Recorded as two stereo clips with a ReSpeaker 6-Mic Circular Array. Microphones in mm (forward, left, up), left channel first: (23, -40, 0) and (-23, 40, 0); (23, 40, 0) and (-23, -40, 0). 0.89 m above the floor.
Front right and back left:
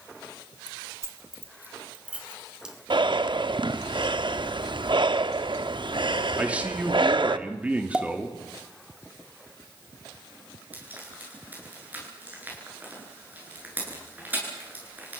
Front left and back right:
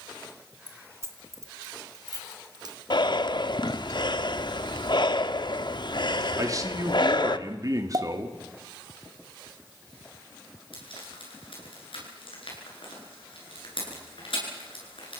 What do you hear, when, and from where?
0.7 s keys jangling: 175° left, 2.5 m; by 2.8 s 155° right, 2.5 m
2.9 s breathing: 90° left, 0.9 m
6.4 s a man speaking: 165° right, 2 m
7.9 s a pop: 155° right, 1.9 m
10.7 s frying: 50° left, 9 m